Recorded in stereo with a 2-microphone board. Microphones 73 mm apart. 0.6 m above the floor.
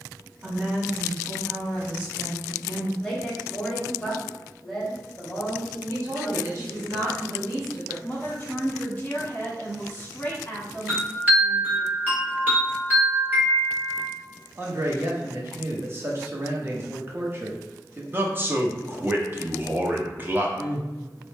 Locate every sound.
0.4 s a woman speaking: 15° right (ahead or behind), 1.5 m
3.0 s a woman speaking: 5° left (ahead or behind), 1.1 m
5.9 s a woman speaking: 40° right (ahead or behind), 1.7 m
8.0 s a woman speaking: 25° left (ahead or behind), 1.1 m
10.9 s a chime: 25° right (ahead or behind), 1.7 m
14.6 s a man speaking: 35° right (ahead or behind), 0.7 m
18.1 s a man speaking: 30° right (ahead or behind), 0.6 m